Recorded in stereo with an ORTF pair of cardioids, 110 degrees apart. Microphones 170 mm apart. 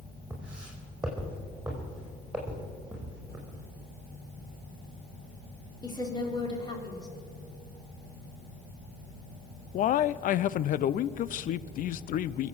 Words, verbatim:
He says no word of happiness. Why, I haven't had a wink of sleep these three weeks.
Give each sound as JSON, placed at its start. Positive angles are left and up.
{"t": 0.3, "sound": "footsteps", "azimuth_deg": -5, "distance_m": 5.0}
{"t": 5.8, "sound": "a woman speaking", "azimuth_deg": 25, "distance_m": 4.0}
{"t": 9.7, "sound": "a man speaking", "azimuth_deg": 55, "distance_m": 0.6}